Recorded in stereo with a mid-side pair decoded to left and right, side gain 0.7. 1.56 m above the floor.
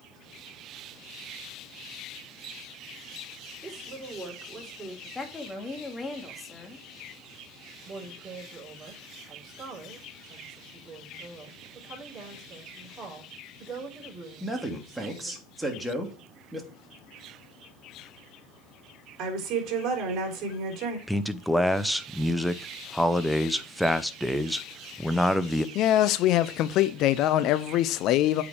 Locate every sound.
3.6 s a woman speaking: 20° right, 5.5 m
5.0 s a woman speaking: 15° left, 2 m
7.8 s a woman speaking: 25° right, 5 m
14.4 s a man speaking: 15° right, 2.5 m
19.2 s a woman speaking: 55° right, 3.5 m
21.1 s a man speaking: 5° right, 0.8 m
25.8 s a man speaking: 55° left, 0.8 m